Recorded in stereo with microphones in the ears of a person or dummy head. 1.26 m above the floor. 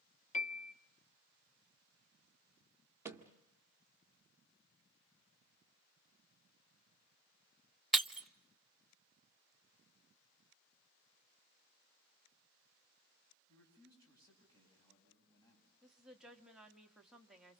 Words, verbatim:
This is a judgment on me for something I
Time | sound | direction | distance
0.3 | a piano | 45° left (ahead or behind) | 1.2 m
3.0 | a thud | 15° right (ahead or behind) | 1.5 m
7.9 | breaking glass | centre (ahead or behind) | 0.6 m
13.5 | a man speaking | 20° left (ahead or behind) | 9 m
15.8 | a woman speaking | 5° right (ahead or behind) | 2.0 m